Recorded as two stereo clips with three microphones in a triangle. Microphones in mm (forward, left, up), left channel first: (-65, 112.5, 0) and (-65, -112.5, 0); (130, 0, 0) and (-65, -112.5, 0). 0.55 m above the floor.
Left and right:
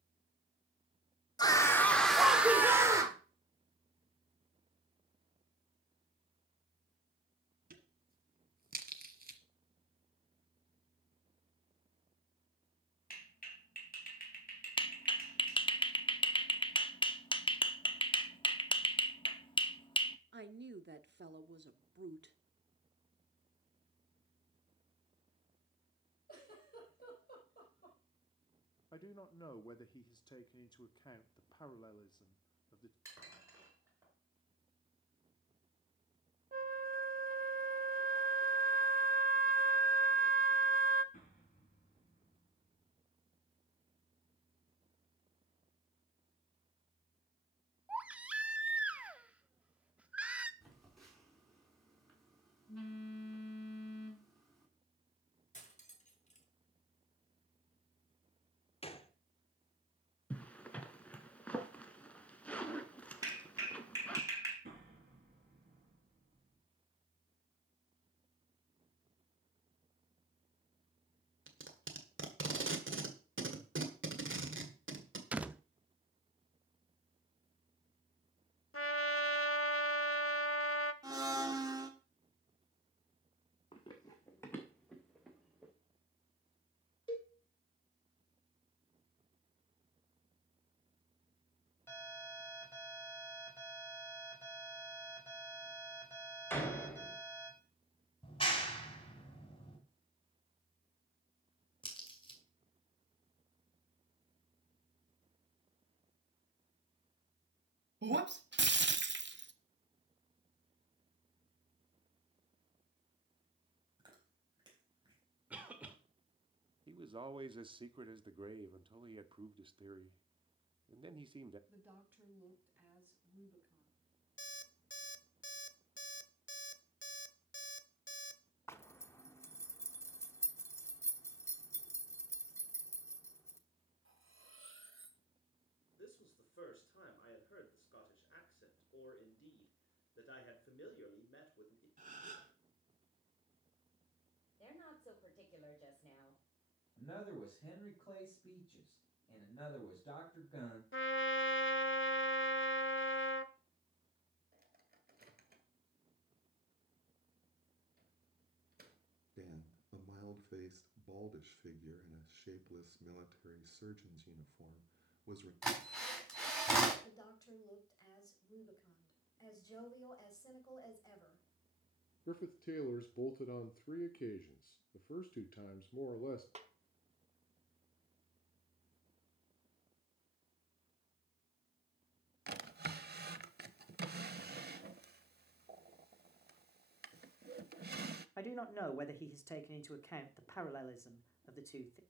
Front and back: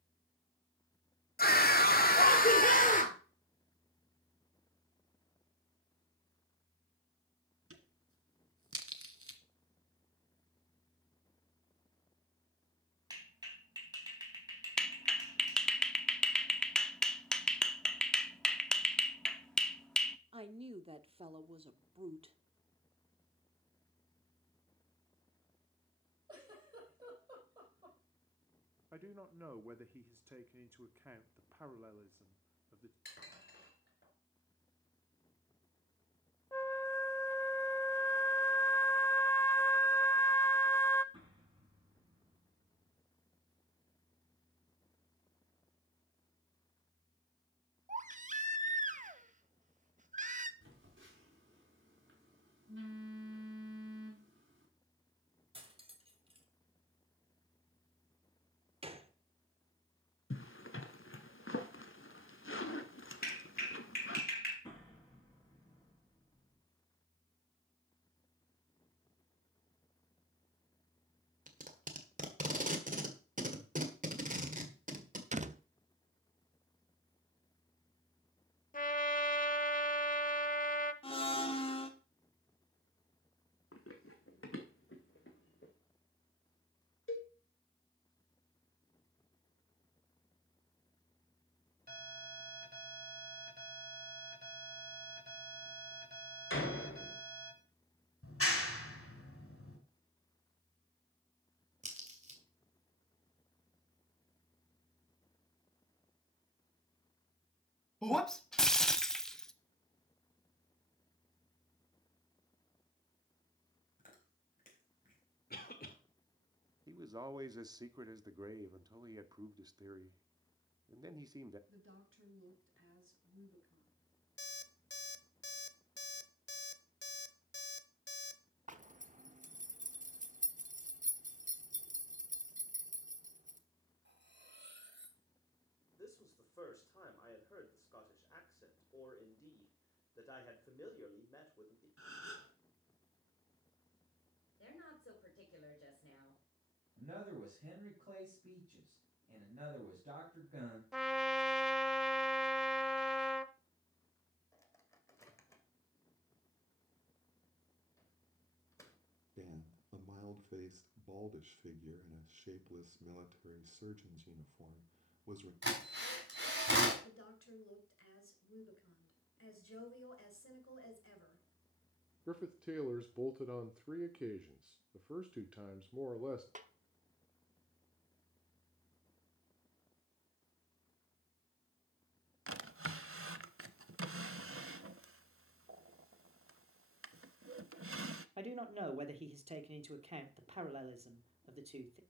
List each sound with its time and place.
1.4 s a scream: 30° left, 1.6 m; by 3.1 s 20° right, 2.5 m
7.7 s a crack: 140° right, 1.7 m
13.1 s a clap: 140° left, 3.5 m
14.8 s a clap: 115° left, 0.7 m
20.3 s a woman speaking: 90° right, 0.9 m
26.3 s a giggle: 140° left, 6.5 m
28.9 s a man speaking: 140° left, 0.8 m
33.0 s dishes clattering: 15° right, 5.5 m
36.5 s a flute: 50° right, 0.7 m
41.1 s an explosion: 140° left, 4.5 m
47.9 s a baby crying: 170° right, 0.6 m
50.6 s a phone buzzing: straight behind, 4.5 m
55.5 s cutlery clinking: 145° left, 1.9 m
58.8 s a gunshot: 150° left, 0.9 m
60.3 s a zipper: 5° left, 1.2 m
63.2 s a clap: 15° right, 5.5 m
64.7 s an explosion: 45° right, 4.5 m
71.5 s tape being pulled: 100° right, 1.8 m
75.3 s a door slam: 170° right, 0.6 m
78.7 s a trumpet: 80° left, 0.8 m
81.0 s a blender: 25° right, 1.3 m
83.7 s running footsteps: 25° left, 2.5 m; by 85.7 s 5° right, 3 m
87.1 s a cowbell: 25° left, 3 m
91.9 s an alarm: 170° left, 5 m
96.5 s a door slam: 10° left, 2.5 m
98.2 s a clap: 25° left, 2.5 m
101.8 s a crack: 155° left, 2.5 m
108.0 s breaking glass: 60° right, 0.9 m
114.0 s chewing: 20° right, 4 m
115.5 s a cough: 10° right, 2 m
116.9 s a man speaking: 110° right, 0.8 m
121.7 s a woman speaking: 170° right, 3 m
124.4 s an alarm clock: 65° left, 1.0 m
128.7 s a zipper: 165° left, 0.9 m
134.1 s cutlery clinking: 110° right, 1.7 m
136.0 s a man speaking: 105° left, 2.5 m
142.0 s a gasp: 145° right, 2 m
144.6 s a woman speaking: 20° left, 2.5 m
147.0 s a man speaking: 155° left, 3.5 m
150.9 s a trumpet: 120° left, 0.7 m
154.5 s a microwave: 45° right, 1.7 m
159.4 s a man speaking: 105° right, 1.6 m
165.6 s a drill: 175° left, 5 m
167.0 s a woman speaking: 15° left, 3 m
172.3 s a man speaking: 125° left, 0.9 m
176.6 s a snare drum: 125° right, 0.8 m
182.5 s a drawer: 135° right, 0.7 m
188.4 s a man speaking: 165° left, 1.2 m